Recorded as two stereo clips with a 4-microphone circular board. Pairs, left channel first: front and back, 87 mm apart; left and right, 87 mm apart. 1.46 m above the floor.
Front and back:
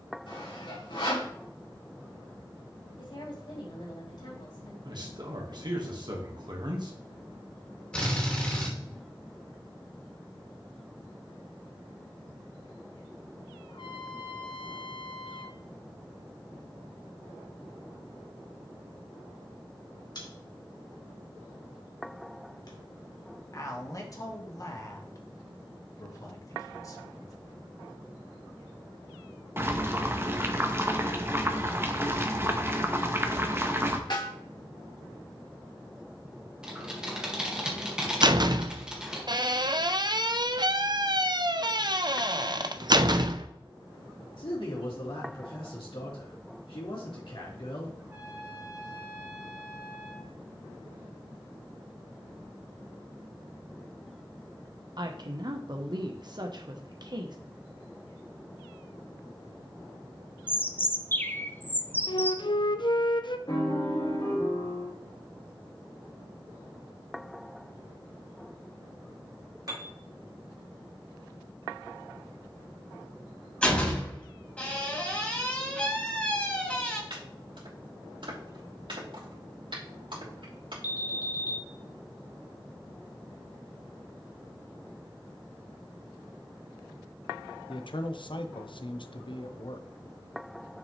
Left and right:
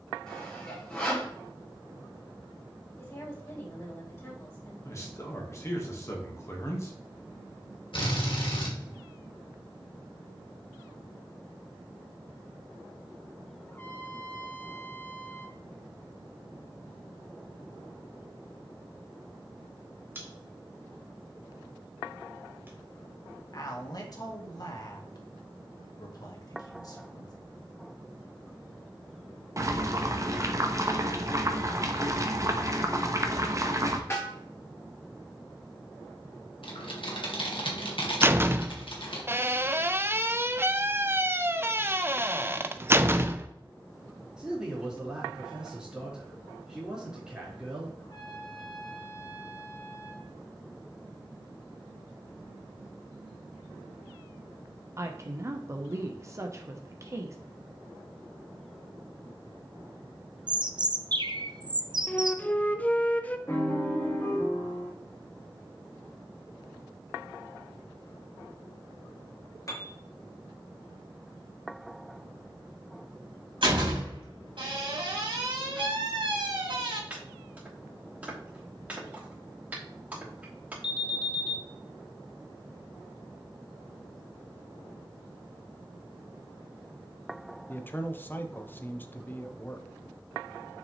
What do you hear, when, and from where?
0.3 s sawing: 10° left, 3 m
3.0 s a woman speaking: 30° left, 3.5 m
4.8 s a man speaking: 145° left, 1.4 m
7.9 s a drill: 80° left, 2.5 m
13.7 s a trumpet: 25° left, 1.0 m
20.1 s a pop: 30° right, 2.0 m
23.5 s a man speaking: 50° left, 1.8 m
29.6 s boiling: 125° right, 0.9 m
34.1 s a snare drum: 30° left, 2.5 m
36.6 s typing on a keyboard: 100° left, 1.8 m
38.2 s a door slam: 150° right, 0.6 m
44.4 s a man speaking: 10° right, 3 m
48.0 s a trumpet: 120° left, 2.0 m
55.0 s a woman speaking: 145° right, 0.9 m
60.5 s a bird: 65° right, 0.6 m
62.1 s a flute: 20° left, 0.5 m
63.5 s a piano: 30° left, 2 m
69.7 s a piano: 135° left, 1.8 m
73.6 s a door slam: 75° right, 3.5 m
77.1 s chopping: 160° right, 3 m
80.8 s an alarm: 115° left, 1.2 m
87.7 s a man speaking: 25° left, 0.7 m